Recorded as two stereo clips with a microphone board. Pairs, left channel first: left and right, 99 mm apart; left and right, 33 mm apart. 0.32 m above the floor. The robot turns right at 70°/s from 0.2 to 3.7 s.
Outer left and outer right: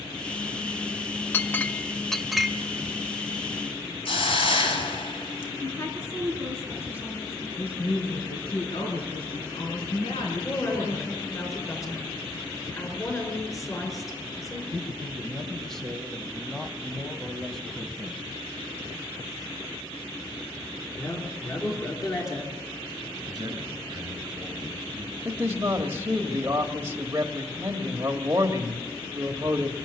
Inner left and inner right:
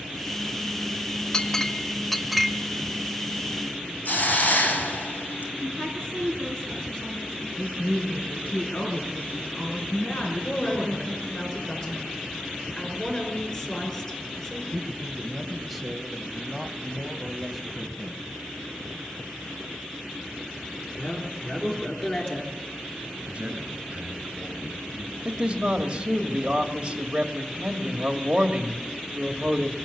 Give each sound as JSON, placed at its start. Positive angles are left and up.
{"t": 1.3, "sound": "a clink", "side_deg": 20, "distance_m": 0.7}
{"t": 4.0, "sound": "a hiss", "side_deg": 65, "distance_m": 2.5}
{"t": 5.6, "sound": "a woman speaking", "side_deg": 25, "distance_m": 4.5}
{"t": 7.6, "sound": "a woman speaking", "side_deg": 65, "distance_m": 3.5}
{"t": 10.4, "sound": "a woman speaking", "side_deg": 30, "distance_m": 4.5}
{"t": 14.7, "sound": "a man speaking", "side_deg": 5, "distance_m": 1.8}
{"t": 21.0, "sound": "a man speaking", "side_deg": 35, "distance_m": 3.5}
{"t": 23.3, "sound": "a man speaking", "side_deg": -40, "distance_m": 3.0}
{"t": 25.2, "sound": "a man speaking", "side_deg": -25, "distance_m": 1.5}